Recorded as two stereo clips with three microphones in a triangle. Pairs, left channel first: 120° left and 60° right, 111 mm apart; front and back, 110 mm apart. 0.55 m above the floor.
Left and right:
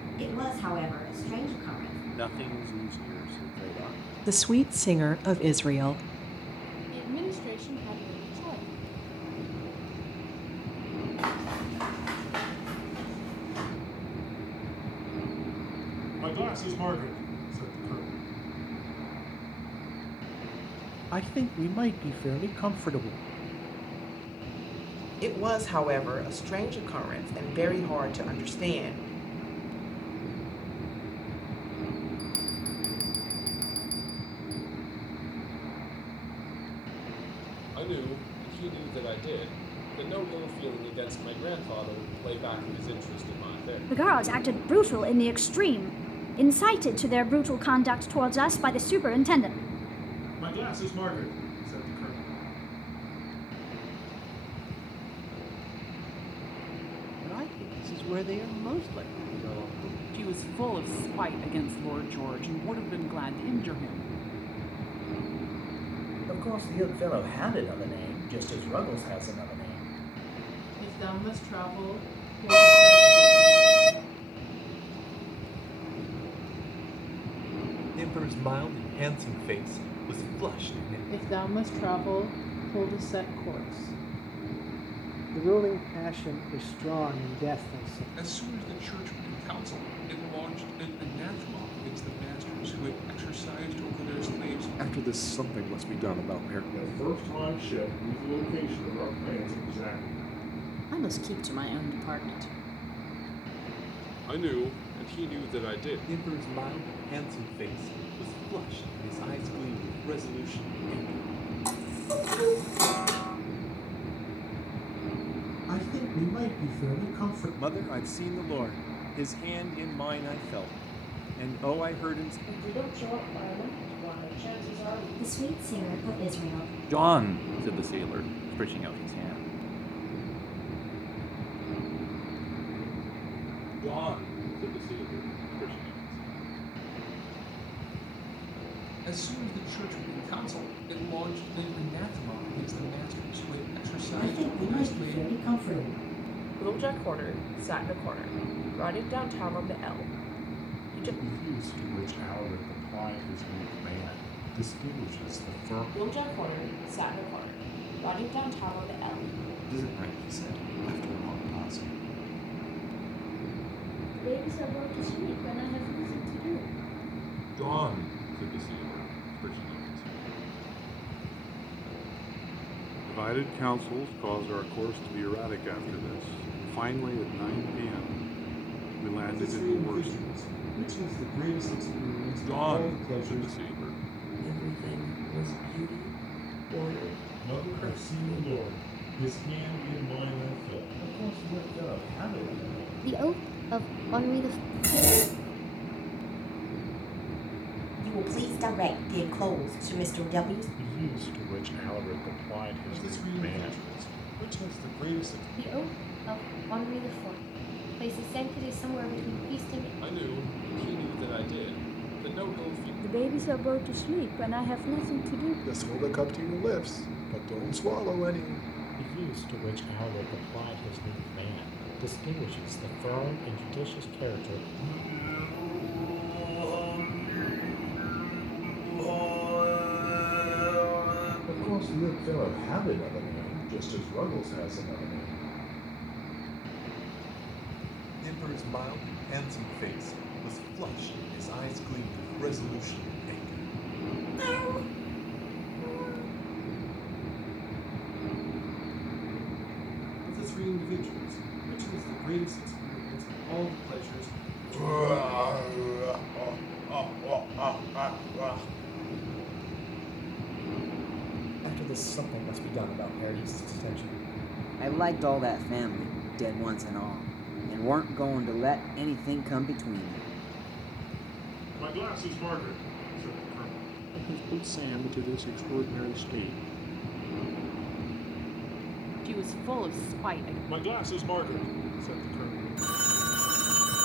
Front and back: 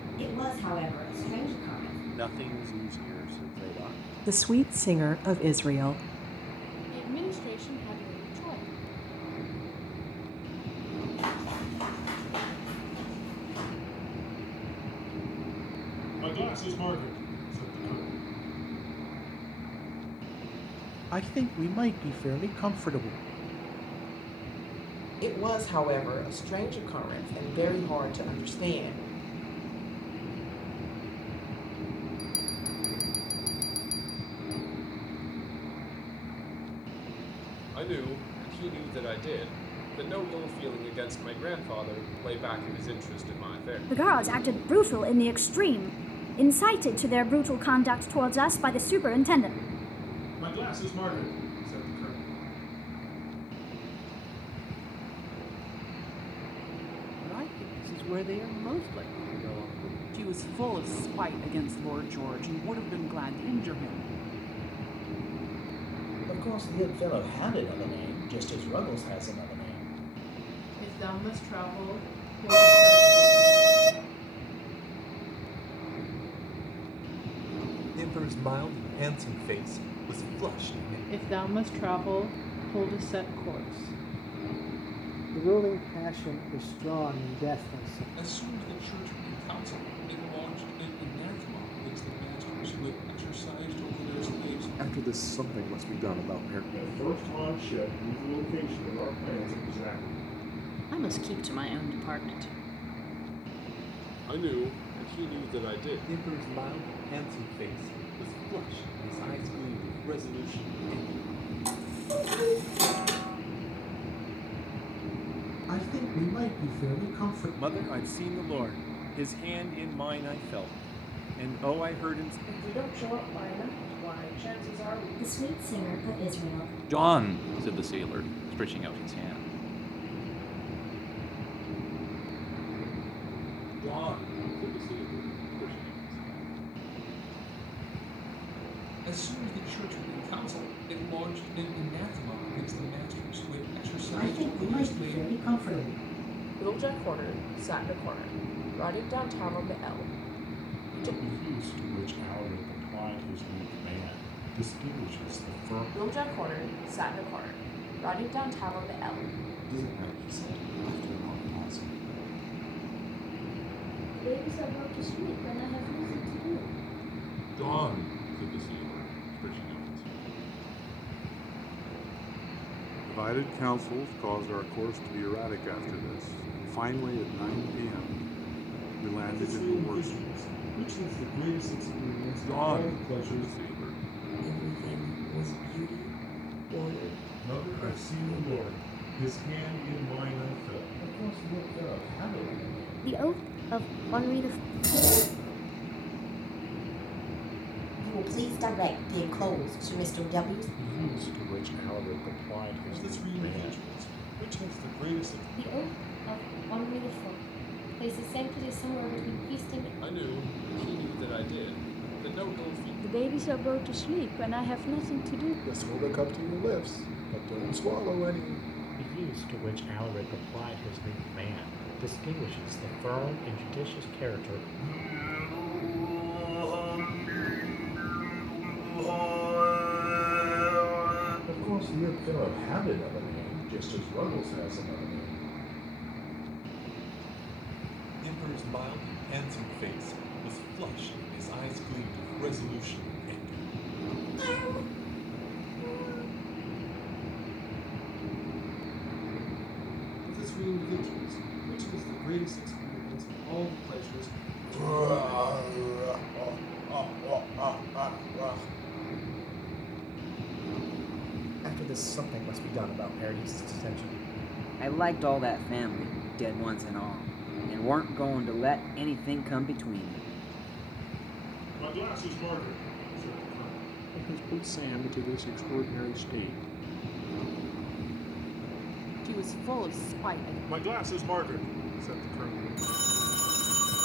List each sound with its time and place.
0.2 s a woman speaking: 25° left, 5 m
2.1 s a man speaking: 160° left, 0.7 m
4.3 s a woman speaking: 145° right, 0.7 m
6.9 s a woman speaking: 10° right, 1.4 m
11.2 s footsteps: 20° left, 7.5 m; by 13.8 s 40° left, 8.5 m
16.2 s a man speaking: 5° left, 4 m
21.1 s a man speaking: 65° left, 0.8 m
25.2 s a woman speaking: 30° left, 2.5 m
32.2 s a bell: 45° left, 1.7 m
37.7 s a man speaking: 90° left, 2 m
43.9 s a woman speaking: 50° left, 0.7 m
50.4 s a man speaking: 50° left, 7 m
57.2 s a man speaking: 130° right, 0.8 m
60.1 s a woman speaking: 170° left, 0.9 m
66.3 s a man speaking: 10° left, 2 m
70.8 s a woman speaking: 60° left, 5 m
72.5 s a violin: 140° right, 0.7 m
78.0 s a man speaking: 135° right, 1.8 m
81.1 s a woman speaking: 105° left, 0.9 m
85.3 s a man speaking: 40° left, 0.8 m
88.2 s a man speaking: 25° left, 3 m
94.8 s a man speaking: 150° right, 0.9 m
96.7 s a man speaking: 45° left, 5.5 m
100.9 s a woman speaking: 105° right, 1.0 m
104.3 s a man speaking: 150° right, 1.1 m
106.1 s a man speaking: 150° right, 1.6 m
111.7 s a chime: 170° right, 1.9 m
115.7 s a man speaking: 60° left, 5.5 m
117.6 s a man speaking: 140° left, 0.8 m
122.5 s a woman speaking: 70° left, 3 m
125.2 s a woman speaking: 35° left, 6 m
126.9 s a man speaking: 95° right, 0.7 m
133.8 s a man speaking: 45° left, 8.5 m
139.1 s a man speaking: 170° left, 3.5 m
144.2 s a man speaking: 80° left, 5.5 m
146.6 s a woman speaking: 45° left, 1.9 m
151.2 s a man speaking: straight behind, 3 m
155.9 s a woman speaking: 120° left, 3.5 m
159.7 s a man speaking: 150° right, 3.5 m
164.1 s a woman speaking: 50° left, 8 m
167.6 s a man speaking: 25° right, 2.5 m
173.1 s a man speaking: 55° left, 0.8 m
179.3 s a man speaking: 5° left, 6.5 m
182.5 s a man speaking: 30° left, 0.8 m
184.4 s a woman speaking: 15° left, 7.5 m
187.4 s a man speaking: 125° left, 5.5 m
191.0 s a man speaking: 35° left, 3 m
193.0 s a woman speaking: 55° right, 0.8 m
194.7 s a zipper: 50° left, 1.9 m
198.0 s a woman speaking: 55° left, 3.5 m
200.8 s a man speaking: 40° left, 1.9 m
202.9 s a man speaking: 160° left, 2 m
205.6 s a woman speaking: 20° left, 3.5 m
210.0 s a man speaking: 25° right, 2 m
213.0 s a woman speaking: 105° right, 0.6 m
215.7 s a man speaking: 150° right, 1.6 m
219.0 s a man speaking: 100° left, 2 m
224.8 s singing: 95° left, 3.5 m
231.5 s a man speaking: 165° left, 2.5 m
238.2 s a man speaking: 175° left, 3 m
244.4 s a cat meowing: 45° left, 3 m
250.2 s a man speaking: 50° left, 4.5 m
254.7 s laughter: 140° right, 2 m
261.6 s a man speaking: 130° left, 2.5 m
264.8 s a man speaking: 65° right, 0.6 m
271.8 s a man speaking: 20° left, 5.5 m
274.1 s a man speaking: 35° right, 1.1 m
279.2 s a woman speaking: 10° left, 0.7 m
280.7 s a man speaking: 120° left, 1.1 m
282.8 s a phone ringing: 20° left, 1.0 m